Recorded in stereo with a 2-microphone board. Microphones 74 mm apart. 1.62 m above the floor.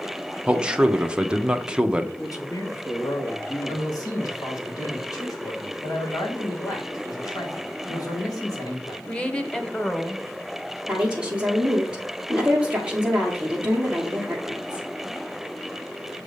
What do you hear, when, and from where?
0.5 s a man speaking: 10° right (ahead or behind), 0.6 m
2.2 s a man speaking: 50° left (ahead or behind), 1.2 m
3.7 s a man speaking: 50° left (ahead or behind), 1.9 m
9.1 s a woman speaking: 10° left (ahead or behind), 0.8 m
10.9 s a woman speaking: 10° right (ahead or behind), 1.3 m